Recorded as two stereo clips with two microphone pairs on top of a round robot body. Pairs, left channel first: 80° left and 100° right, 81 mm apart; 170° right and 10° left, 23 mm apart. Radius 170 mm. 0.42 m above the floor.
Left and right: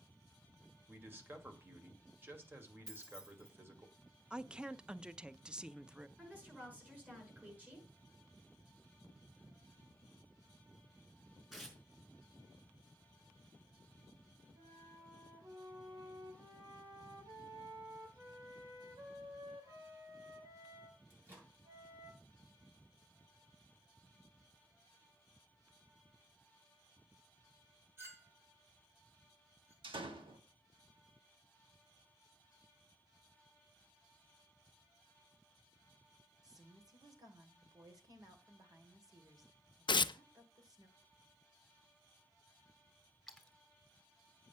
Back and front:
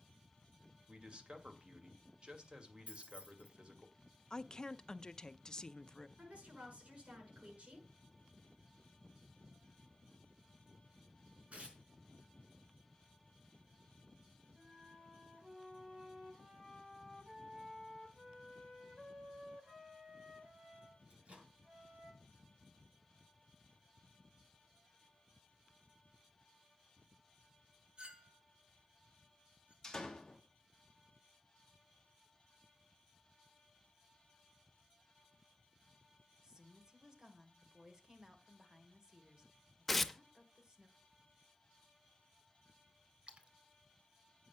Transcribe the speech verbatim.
We discover beauty just as we discover the physical. I can't undertake to see him through. From Mister Rossiter's down to Queechy. As soon as he was gone, the boys came out from behind the cedars and wrapped up the snow.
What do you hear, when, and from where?
0.9 s a man speaking: 30° right, 2.5 m
2.9 s keys jangling: 20° right, 6.5 m
4.3 s a woman speaking: 160° left, 0.8 m
6.2 s a woman speaking: 25° right, 6 m
11.5 s tearing paper: 10° right, 5 m
14.6 s a flute: 60° right, 5 m
21.1 s a microwave: 35° right, 6 m
28.0 s a clink: 35° right, 3 m
29.8 s a door slam: 105° right, 2 m
36.4 s a woman speaking: 55° right, 3 m
39.9 s tearing paper: 105° left, 0.6 m
43.3 s a splash: 5° left, 2 m